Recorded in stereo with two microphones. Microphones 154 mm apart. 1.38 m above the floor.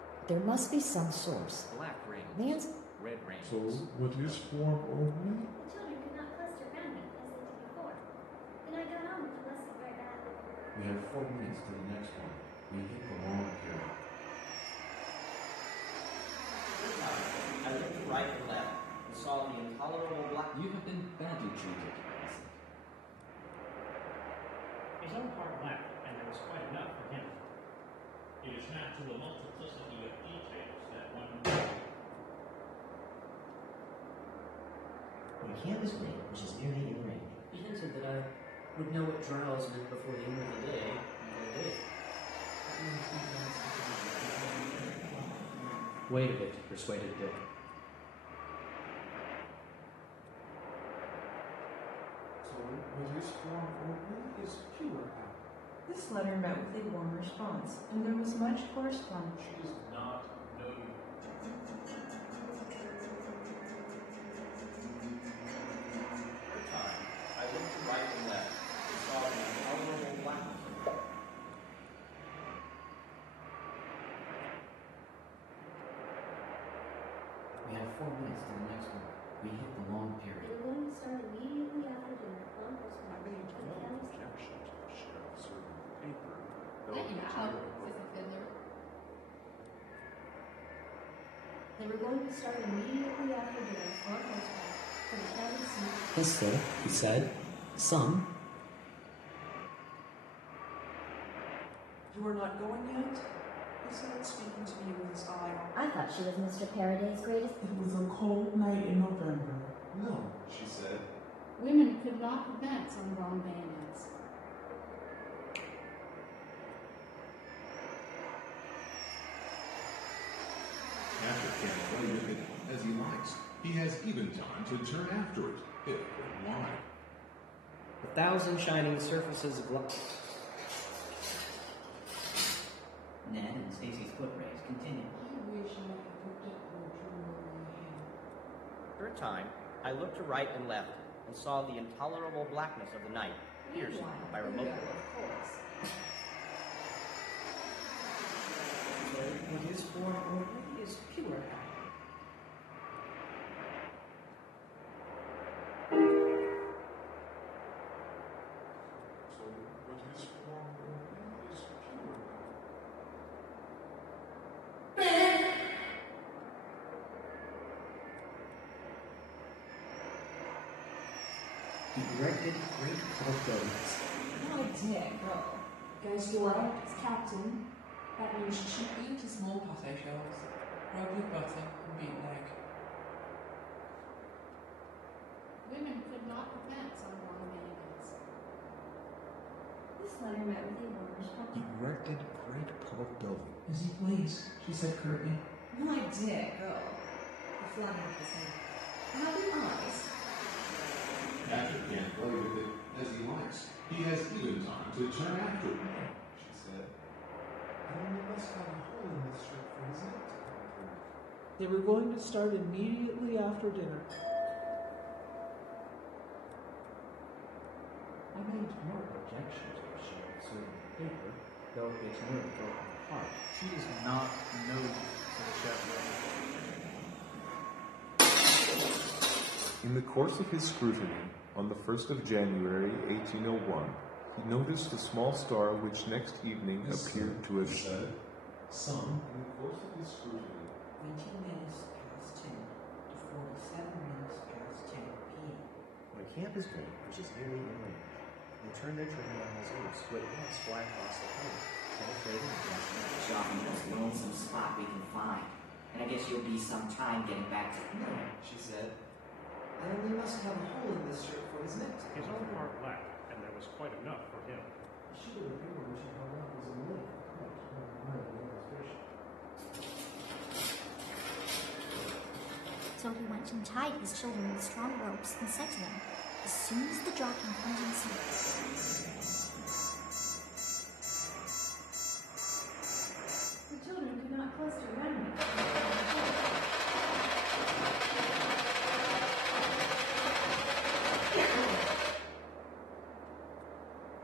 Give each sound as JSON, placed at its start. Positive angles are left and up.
{"t": 0.2, "sound": "a woman speaking", "side_deg": -45, "distance_m": 0.6}
{"t": 1.7, "sound": "a man speaking", "side_deg": 5, "distance_m": 0.8}
{"t": 3.4, "sound": "a man speaking", "side_deg": 75, "distance_m": 0.6}
{"t": 5.6, "sound": "a woman speaking", "side_deg": 5, "distance_m": 2.5}
{"t": 10.7, "sound": "a man speaking", "side_deg": -40, "distance_m": 2.5}
{"t": 16.8, "sound": "a man speaking", "side_deg": -45, "distance_m": 2.0}
{"t": 20.5, "sound": "a man speaking", "side_deg": 60, "distance_m": 0.8}
{"t": 25.0, "sound": "a man speaking", "side_deg": -50, "distance_m": 1.3}
{"t": 28.4, "sound": "a man speaking", "side_deg": -65, "distance_m": 2.5}
{"t": 31.4, "sound": "a gunshot", "side_deg": -35, "distance_m": 2.5}
{"t": 35.4, "sound": "a man speaking", "side_deg": -50, "distance_m": 3.5}
{"t": 37.5, "sound": "a man speaking", "side_deg": -60, "distance_m": 2.5}
{"t": 42.7, "sound": "a woman speaking", "side_deg": -75, "distance_m": 1.1}
{"t": 46.1, "sound": "a man speaking", "side_deg": 5, "distance_m": 0.7}
{"t": 52.4, "sound": "a man speaking", "side_deg": -45, "distance_m": 3.0}
{"t": 55.9, "sound": "a woman speaking", "side_deg": 20, "distance_m": 1.3}
{"t": 59.4, "sound": "a man speaking", "side_deg": -80, "distance_m": 3.0}
{"t": 61.2, "sound": "a guitar", "side_deg": -65, "distance_m": 1.4}
{"t": 66.5, "sound": "a man speaking", "side_deg": -75, "distance_m": 2.5}
{"t": 70.9, "sound": "a pop", "side_deg": 55, "distance_m": 0.8}
{"t": 77.6, "sound": "a man speaking", "side_deg": -40, "distance_m": 2.5}
{"t": 80.4, "sound": "a woman speaking", "side_deg": -60, "distance_m": 3.0}
{"t": 83.1, "sound": "a man speaking", "side_deg": 5, "distance_m": 1.0}
{"t": 86.9, "sound": "a woman speaking", "side_deg": 60, "distance_m": 1.3}
{"t": 91.8, "sound": "a woman speaking", "side_deg": -30, "distance_m": 1.9}
{"t": 96.2, "sound": "a man speaking", "side_deg": -45, "distance_m": 0.5}
{"t": 102.1, "sound": "a woman speaking", "side_deg": 0, "distance_m": 1.5}
{"t": 105.8, "sound": "a woman speaking", "side_deg": -30, "distance_m": 0.6}
{"t": 107.6, "sound": "a woman speaking", "side_deg": -20, "distance_m": 2.5}
{"t": 109.9, "sound": "a man speaking", "side_deg": -45, "distance_m": 2.5}
{"t": 111.6, "sound": "a woman speaking", "side_deg": 60, "distance_m": 1.7}
{"t": 115.5, "sound": "a finger snap", "side_deg": 40, "distance_m": 0.6}
{"t": 121.2, "sound": "a man speaking", "side_deg": 70, "distance_m": 0.7}
{"t": 128.0, "sound": "a man speaking", "side_deg": 55, "distance_m": 0.6}
{"t": 129.9, "sound": "cutlery clinking", "side_deg": -80, "distance_m": 3.5}
{"t": 133.2, "sound": "a man speaking", "side_deg": -70, "distance_m": 1.7}
{"t": 135.1, "sound": "a woman speaking", "side_deg": -50, "distance_m": 3.5}
{"t": 139.0, "sound": "a man speaking", "side_deg": -5, "distance_m": 0.5}
{"t": 143.7, "sound": "a woman speaking", "side_deg": -5, "distance_m": 2.5}
{"t": 145.8, "sound": "a snare drum", "side_deg": 70, "distance_m": 0.6}
{"t": 149.1, "sound": "a man speaking", "side_deg": 65, "distance_m": 1.1}
{"t": 155.9, "sound": "a piano", "side_deg": -35, "distance_m": 2.5}
{"t": 159.3, "sound": "a man speaking", "side_deg": 0, "distance_m": 2.0}
{"t": 165.0, "sound": "singing", "side_deg": -80, "distance_m": 3.5}
{"t": 171.9, "sound": "a man speaking", "side_deg": 70, "distance_m": 1.4}
{"t": 174.3, "sound": "a woman speaking", "side_deg": -25, "distance_m": 1.6}
{"t": 176.0, "sound": "a woman speaking", "side_deg": -85, "distance_m": 1.5}
{"t": 178.9, "sound": "a woman speaking", "side_deg": -80, "distance_m": 3.5}
{"t": 185.7, "sound": "a woman speaking", "side_deg": -55, "distance_m": 1.7}
{"t": 190.0, "sound": "a woman speaking", "side_deg": -90, "distance_m": 3.5}
{"t": 191.5, "sound": "a man speaking", "side_deg": -40, "distance_m": 0.6}
{"t": 193.7, "sound": "a woman speaking", "side_deg": -50, "distance_m": 2.5}
{"t": 195.7, "sound": "a woman speaking", "side_deg": -75, "distance_m": 1.0}
{"t": 201.4, "sound": "a man speaking", "side_deg": -50, "distance_m": 2.5}
{"t": 205.8, "sound": "a man speaking", "side_deg": 0, "distance_m": 2.5}
{"t": 211.6, "sound": "a woman speaking", "side_deg": -40, "distance_m": 0.6}
{"t": 214.1, "sound": "a chime", "side_deg": -55, "distance_m": 3.5}
{"t": 218.3, "sound": "a man speaking", "side_deg": -35, "distance_m": 0.6}
{"t": 223.5, "sound": "a man speaking", "side_deg": -20, "distance_m": 0.8}
{"t": 228.2, "sound": "breaking glass", "side_deg": -30, "distance_m": 0.8}
{"t": 229.8, "sound": "a man speaking", "side_deg": -20, "distance_m": 0.5}
{"t": 236.8, "sound": "a man speaking", "side_deg": -75, "distance_m": 3.0}
{"t": 239.2, "sound": "a man speaking", "side_deg": -50, "distance_m": 3.0}
{"t": 241.0, "sound": "a woman speaking", "side_deg": -70, "distance_m": 3.0}
{"t": 246.1, "sound": "a man speaking", "side_deg": -15, "distance_m": 0.8}
{"t": 252.9, "sound": "a man speaking", "side_deg": -75, "distance_m": 2.5}
{"t": 257.9, "sound": "a man speaking", "side_deg": -80, "distance_m": 3.0}
{"t": 262.1, "sound": "a man speaking", "side_deg": 5, "distance_m": 0.6}
{"t": 265.1, "sound": "a man speaking", "side_deg": -50, "distance_m": 3.0}
{"t": 269.6, "sound": "tearing paper", "side_deg": 50, "distance_m": 1.6}
{"t": 273.0, "sound": "a woman speaking", "side_deg": 0, "distance_m": 0.5}
{"t": 278.3, "sound": "an alarm clock", "side_deg": -20, "distance_m": 1.9}
{"t": 283.7, "sound": "a woman speaking", "side_deg": -30, "distance_m": 1.4}
{"t": 285.4, "sound": "a rattle", "side_deg": 5, "distance_m": 0.9}
{"t": 291.1, "sound": "a sneeze", "side_deg": -60, "distance_m": 3.5}